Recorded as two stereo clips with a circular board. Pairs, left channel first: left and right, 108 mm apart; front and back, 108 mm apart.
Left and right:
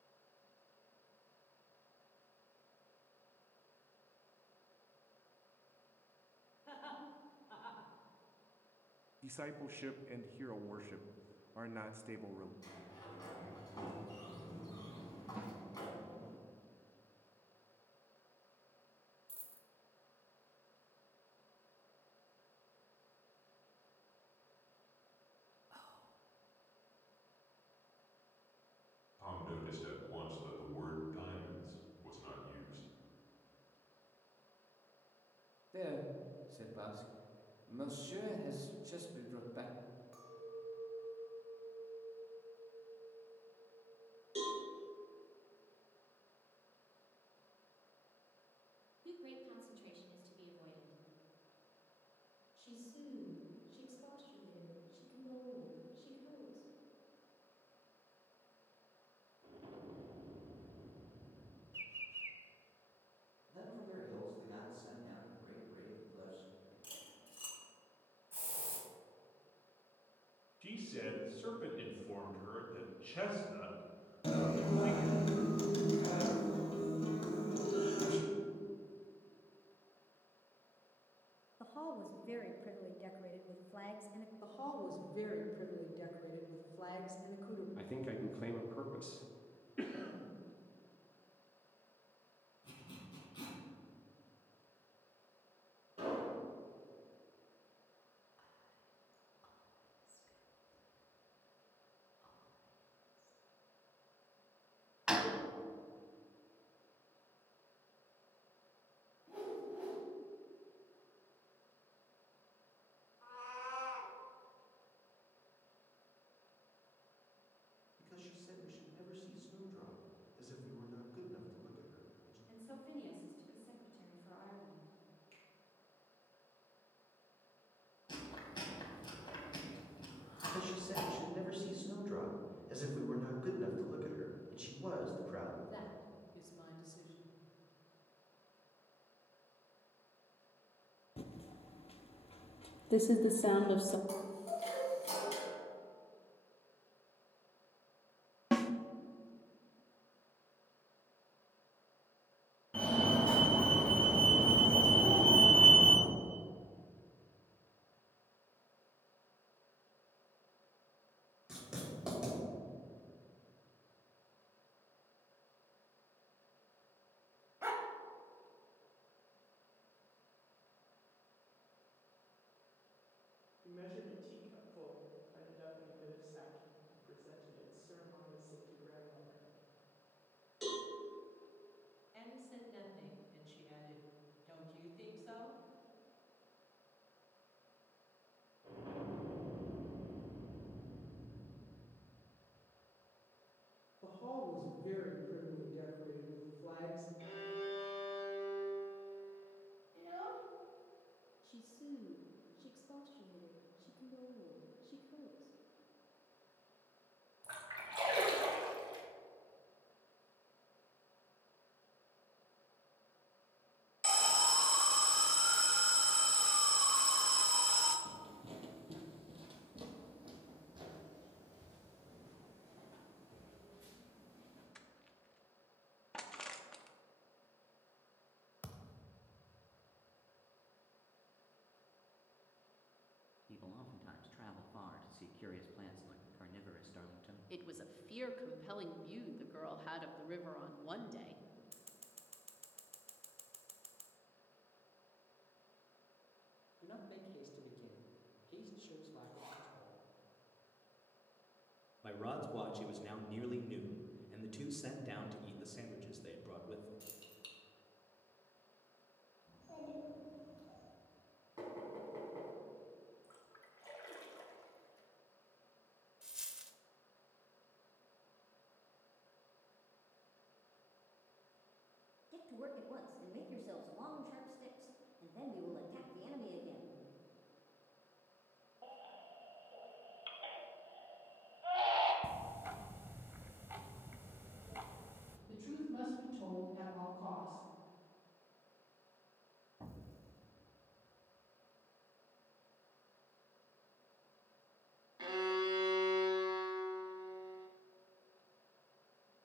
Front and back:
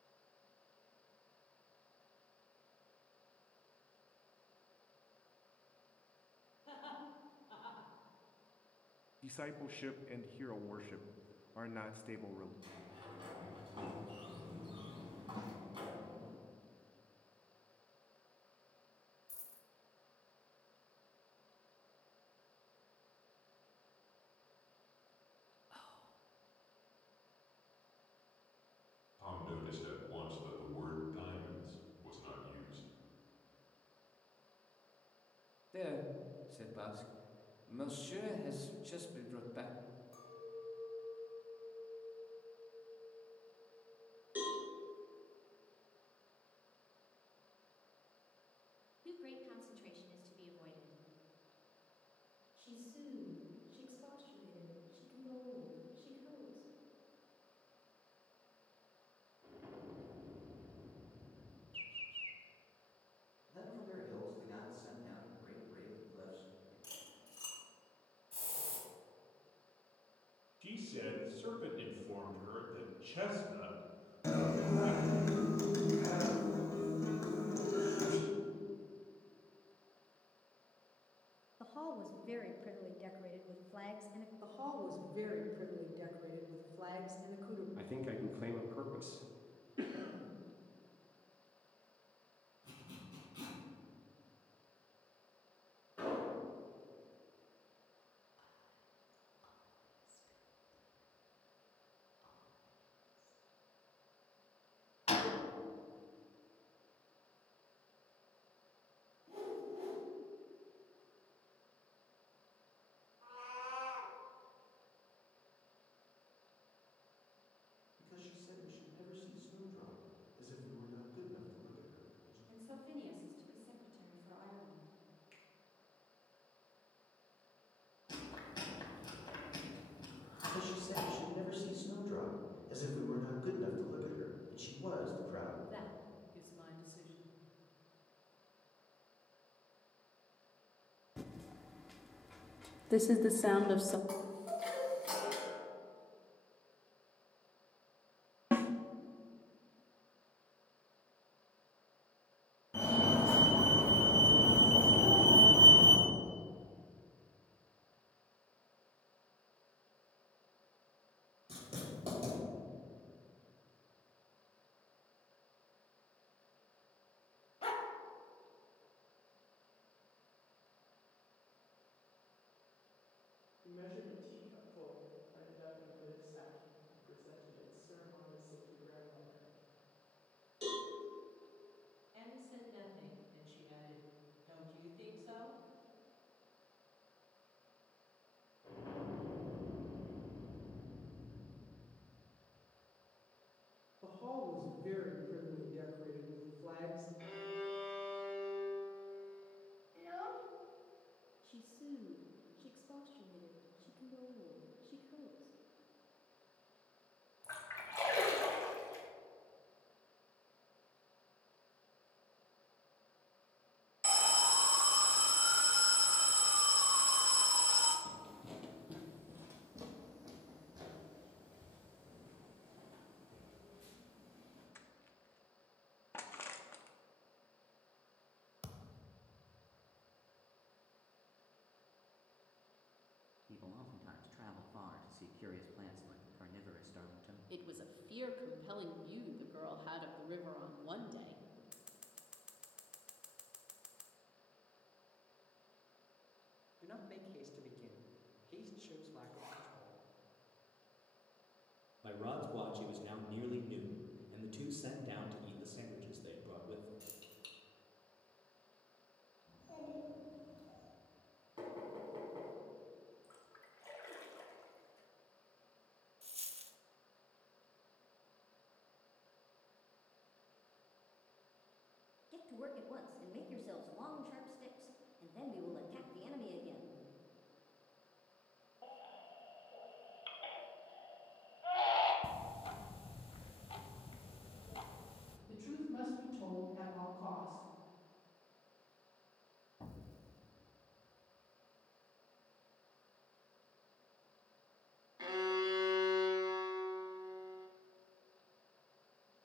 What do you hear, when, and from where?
6.7 s laughter: 20° left, 2.5 m
9.2 s a man speaking: 55° right, 0.5 m
12.6 s a sliding door: 145° left, 2.0 m
15.4 s a snare drum: 155° right, 0.9 m
19.3 s a dropped coin: 55° right, 0.8 m
25.7 s whispering: 75° right, 0.6 m
29.2 s a man speaking: 30° left, 3.5 m
35.7 s a man speaking: 85° right, 1.4 m
40.1 s a clink: 5° right, 1.7 m
44.4 s a cowbell: 105° right, 3.5 m
49.0 s a woman speaking: 80° right, 1.7 m
52.6 s a woman speaking: 105° left, 3.5 m
59.4 s an explosion: 115° right, 1.0 m
61.7 s a bird: 155° right, 0.7 m
63.5 s a man speaking: 50° right, 4 m
66.8 s cutlery clinking: 50° left, 3 m
68.3 s a hiss: 160° right, 2.5 m
70.6 s a man speaking: 165° left, 2.5 m
74.2 s a guitar: 60° left, 1.9 m
81.6 s a woman speaking: 65° left, 0.9 m
84.4 s a woman speaking: 135° left, 1.3 m
87.8 s a man speaking: 140° left, 0.9 m
89.8 s a cough: 160° left, 0.9 m
92.6 s a zipper: 135° left, 4 m
96.0 s an explosion: 75° right, 3.5 m
98.4 s whispering: 20° left, 4.5 m
105.1 s a gunshot: 10° right, 1.1 m
109.3 s a whoosh: 165° right, 3 m
113.2 s a cat meowing: 155° left, 2.5 m
118.0 s a man speaking: straight ahead, 4 m
122.5 s a woman speaking: 160° left, 3.5 m
125.3 s a finger snap: 95° right, 4 m
128.1 s chewing: 45° left, 2.5 m
130.4 s a man speaking: 10° right, 3 m
135.7 s a woman speaking: 65° left, 1.5 m
141.2 s typing on a keyboard: 90° left, 0.5 m
144.1 s a chime: 100° left, 2.5 m
148.5 s a snare drum: 175° left, 0.5 m
152.7 s a fire alarm: 25° left, 1.9 m
161.5 s writing: 175° right, 3.5 m
167.6 s a dog barking: 25° right, 1.2 m
173.6 s a woman speaking: 10° right, 1.9 m
180.6 s a cowbell: straight behind, 4 m
182.1 s a woman speaking: straight behind, 4 m
188.6 s an explosion: 50° right, 2.5 m
194.0 s a woman speaking: 110° left, 1.9 m
197.2 s a violin: 80° left, 3 m
199.9 s a child speaking: 100° right, 1.9 m
201.4 s a woman speaking: 70° left, 1.0 m
207.4 s a splash: 55° right, 2.0 m
214.0 s an alarm: 160° left, 1.3 m
218.1 s footsteps: 80° right, 1.3 m; by 224.7 s 150° right, 4 m
224.8 s crushing: 15° left, 0.9 m
228.6 s a thud: 160° left, 0.8 m
233.5 s a man speaking: 155° left, 0.7 m
237.5 s a woman speaking: 170° left, 0.8 m
241.7 s scissors: 100° right, 0.9 m
246.8 s a man speaking: 85° left, 1.4 m
249.2 s a zipper: 125° right, 2.0 m
252.0 s a man speaking: 175° left, 1.6 m
257.0 s keys jangling: 135° left, 1.5 m
259.5 s a child speaking: 35° left, 3 m
261.6 s knocking: 140° right, 3.5 m
263.2 s a splash: 50° left, 1.3 m
266.2 s a dropped coin: 175° right, 0.6 m
272.3 s a woman speaking: 80° right, 1.1 m
278.8 s a baby crying: 45° right, 1.3 m
282.2 s ticking: 20° right, 0.7 m
285.5 s a woman speaking: 50° right, 3 m
289.8 s an explosion: 40° right, 0.6 m
295.2 s a violin: 135° right, 0.9 m